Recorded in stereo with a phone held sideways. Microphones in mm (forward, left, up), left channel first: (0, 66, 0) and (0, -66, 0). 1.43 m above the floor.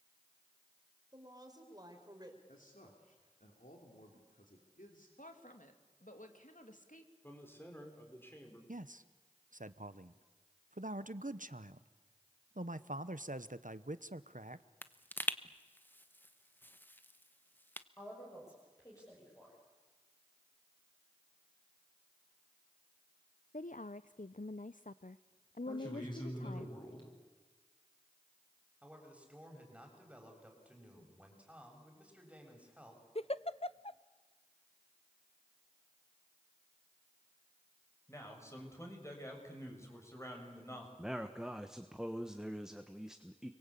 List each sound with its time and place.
1.1 s a woman speaking: 30° right (ahead or behind), 4.5 m
2.5 s a man speaking: 85° left, 3.5 m
5.2 s a woman speaking: 75° left (ahead or behind), 2.5 m
7.2 s a man speaking: 15° left (ahead or behind), 5 m
8.7 s a man speaking: 80° right, 0.9 m
14.8 s a pop: 15° left (ahead or behind), 0.9 m
18.0 s a woman speaking: 25° left (ahead or behind), 6.5 m
23.5 s a woman speaking: 80° left, 0.6 m
25.7 s a man speaking: 35° left (ahead or behind), 8.5 m
28.8 s a man speaking: 10° right (ahead or behind), 6 m
33.1 s a giggle: 50° left (ahead or behind), 0.6 m
38.1 s a man speaking: 20° left (ahead or behind), 6.5 m
41.0 s a man speaking: 5° right (ahead or behind), 1.2 m